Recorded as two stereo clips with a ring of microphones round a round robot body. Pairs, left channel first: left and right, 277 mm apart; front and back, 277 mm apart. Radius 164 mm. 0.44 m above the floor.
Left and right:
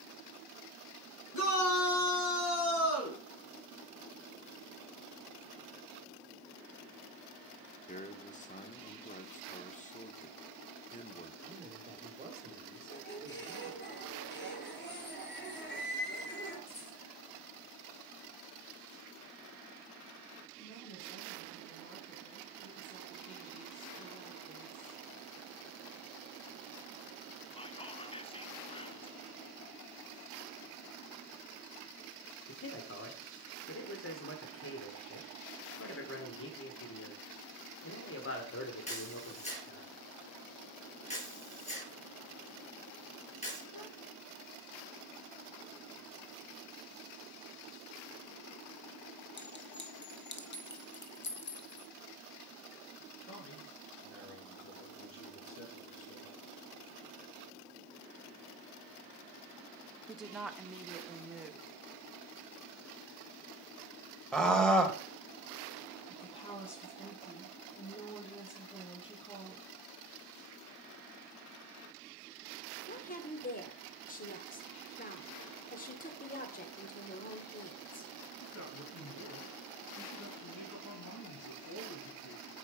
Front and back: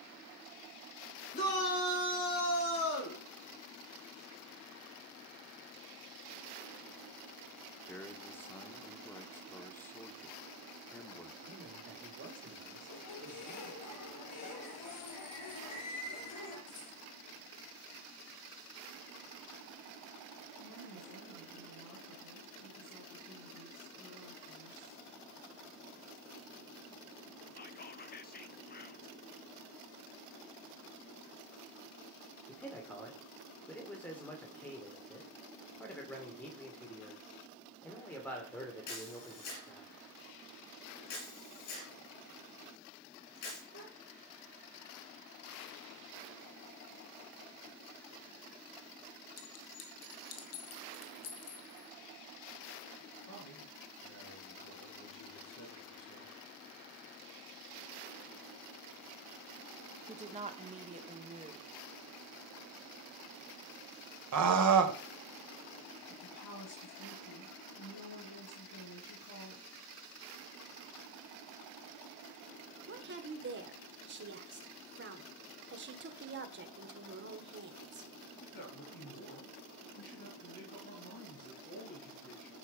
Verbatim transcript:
Gol! There is Simon Bright Star Soldier and what he You did, I call it, but it was as much a cable ship, part of it running deeply into the earth, and only about a third of it doing work into the sky. He did not immediately move. Ah! The palace was empty, and no one answered the way she called. What happened there? She asked, frowning, as she took the object into her own hands. That looking there, she left the labor of our minds at all.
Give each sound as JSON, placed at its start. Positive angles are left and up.
{"t": 1.3, "sound": "a shout", "azimuth_deg": 65, "distance_m": 5.5}
{"t": 7.9, "sound": "a man speaking", "azimuth_deg": 75, "distance_m": 1.4}
{"t": 11.4, "sound": "a man speaking", "azimuth_deg": -150, "distance_m": 2.0}
{"t": 12.8, "sound": "a squeak", "azimuth_deg": 40, "distance_m": 4.0}
{"t": 16.7, "sound": "a rattle", "azimuth_deg": 50, "distance_m": 5.0}
{"t": 20.6, "sound": "a woman speaking", "azimuth_deg": 30, "distance_m": 5.0}
{"t": 27.6, "sound": "whispering", "azimuth_deg": 30, "distance_m": 0.9}
{"t": 32.5, "sound": "a man speaking", "azimuth_deg": 80, "distance_m": 1.9}
{"t": 38.9, "sound": "a camera shutter", "azimuth_deg": 25, "distance_m": 6.0}
{"t": 43.7, "sound": "a gasp", "azimuth_deg": 55, "distance_m": 8.5}
{"t": 49.4, "sound": "a clink", "azimuth_deg": 40, "distance_m": 1.5}
{"t": 53.2, "sound": "a man speaking", "azimuth_deg": 50, "distance_m": 6.0}
{"t": 60.1, "sound": "a woman speaking", "azimuth_deg": -175, "distance_m": 1.2}
{"t": 64.3, "sound": "a scream", "azimuth_deg": 175, "distance_m": 1.9}
{"t": 66.1, "sound": "a woman speaking", "azimuth_deg": 20, "distance_m": 6.5}
{"t": 72.9, "sound": "a woman speaking", "azimuth_deg": 145, "distance_m": 1.6}
{"t": 78.4, "sound": "a man speaking", "azimuth_deg": 60, "distance_m": 5.0}